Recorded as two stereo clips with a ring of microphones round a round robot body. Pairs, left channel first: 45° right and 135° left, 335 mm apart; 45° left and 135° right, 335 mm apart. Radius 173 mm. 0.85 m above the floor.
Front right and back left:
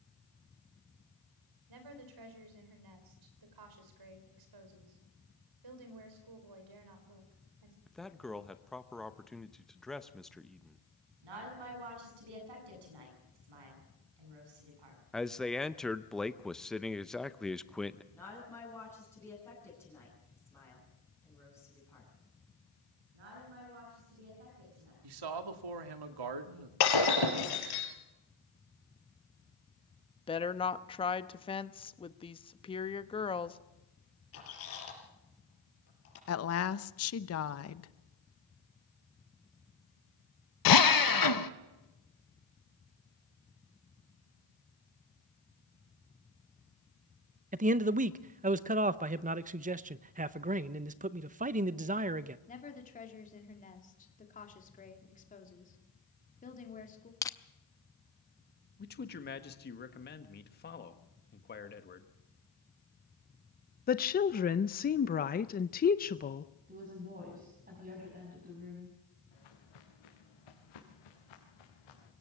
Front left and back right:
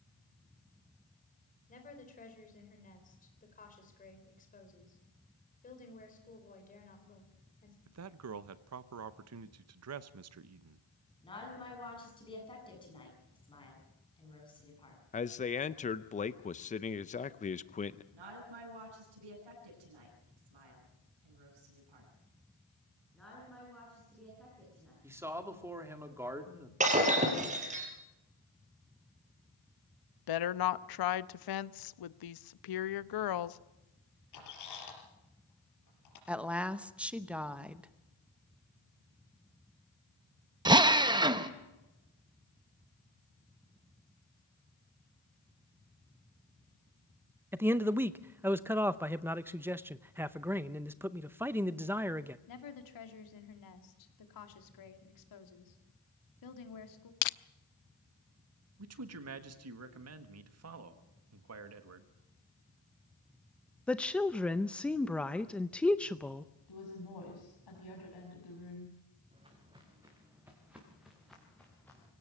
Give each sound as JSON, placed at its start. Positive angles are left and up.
{"t": 1.7, "sound": "a woman speaking", "azimuth_deg": 110, "distance_m": 4.0}
{"t": 7.9, "sound": "a man speaking", "azimuth_deg": -135, "distance_m": 0.8}
{"t": 11.2, "sound": "a woman speaking", "azimuth_deg": 120, "distance_m": 8.0}
{"t": 15.1, "sound": "a man speaking", "azimuth_deg": 40, "distance_m": 0.6}
{"t": 18.1, "sound": "a woman speaking", "azimuth_deg": -130, "distance_m": 10.0}
{"t": 23.1, "sound": "a woman speaking", "azimuth_deg": 135, "distance_m": 8.0}
{"t": 25.0, "sound": "a man speaking", "azimuth_deg": 140, "distance_m": 1.9}
{"t": 26.8, "sound": "breaking glass", "azimuth_deg": -65, "distance_m": 3.5}
{"t": 30.3, "sound": "a woman speaking", "azimuth_deg": 30, "distance_m": 0.8}
{"t": 34.3, "sound": "a squeak", "azimuth_deg": 5, "distance_m": 5.0}
{"t": 36.3, "sound": "a woman speaking", "azimuth_deg": -50, "distance_m": 0.9}
{"t": 40.6, "sound": "a drill", "azimuth_deg": -60, "distance_m": 0.7}
{"t": 47.5, "sound": "a man speaking", "azimuth_deg": 150, "distance_m": 0.6}
{"t": 52.5, "sound": "a woman speaking", "azimuth_deg": 20, "distance_m": 2.5}
{"t": 57.2, "sound": "crushing", "azimuth_deg": 35, "distance_m": 0.6}
{"t": 58.8, "sound": "a man speaking", "azimuth_deg": -100, "distance_m": 1.7}
{"t": 63.9, "sound": "a woman speaking", "azimuth_deg": -35, "distance_m": 0.6}
{"t": 66.7, "sound": "a woman speaking", "azimuth_deg": 70, "distance_m": 5.0}
{"t": 69.3, "sound": "footsteps", "azimuth_deg": -60, "distance_m": 4.5}